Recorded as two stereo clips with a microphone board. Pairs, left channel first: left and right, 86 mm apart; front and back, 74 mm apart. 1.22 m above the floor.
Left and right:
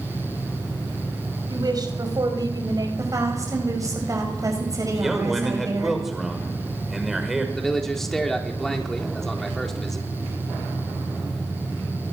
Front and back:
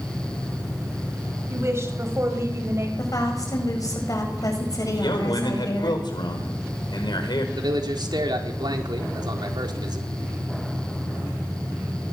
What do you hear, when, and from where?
1.5 s a woman speaking: 130° right, 6 m
3.0 s a woman speaking: 40° right, 8 m
4.9 s a man speaking: straight ahead, 5.5 m
7.5 s a man speaking: straight behind, 4 m